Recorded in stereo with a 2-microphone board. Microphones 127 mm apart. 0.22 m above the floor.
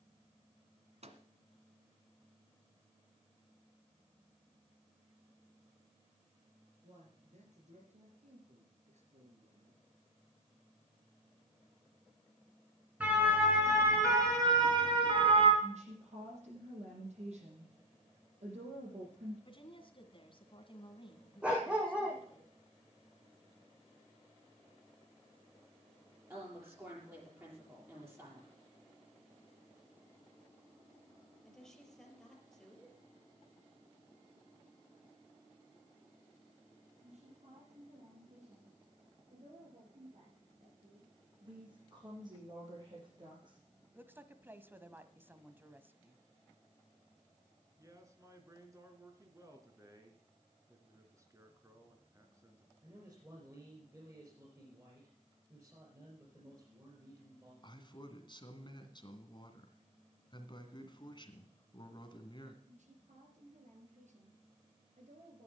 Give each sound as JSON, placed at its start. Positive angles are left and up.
{"t": 1.0, "sound": "a microwave", "side_deg": -60, "distance_m": 1.4}
{"t": 6.8, "sound": "a man speaking", "side_deg": -70, "distance_m": 3.5}
{"t": 13.0, "sound": "a siren", "side_deg": -15, "distance_m": 5.0}
{"t": 15.6, "sound": "a woman speaking", "side_deg": -65, "distance_m": 7.0}
{"t": 19.4, "sound": "a woman speaking", "side_deg": 45, "distance_m": 2.0}
{"t": 21.4, "sound": "a dog barking", "side_deg": -10, "distance_m": 3.5}
{"t": 26.3, "sound": "a woman speaking", "side_deg": -20, "distance_m": 6.0}
{"t": 31.4, "sound": "a woman speaking", "side_deg": 5, "distance_m": 4.0}
{"t": 37.0, "sound": "a woman speaking", "side_deg": -70, "distance_m": 5.0}
{"t": 41.4, "sound": "a woman speaking", "side_deg": -35, "distance_m": 4.5}
{"t": 43.9, "sound": "a woman speaking", "side_deg": -15, "distance_m": 1.1}
{"t": 47.8, "sound": "a man speaking", "side_deg": -25, "distance_m": 2.5}
{"t": 52.8, "sound": "a man speaking", "side_deg": -20, "distance_m": 5.5}
{"t": 57.6, "sound": "a man speaking", "side_deg": 40, "distance_m": 2.0}
{"t": 62.7, "sound": "a woman speaking", "side_deg": -75, "distance_m": 4.0}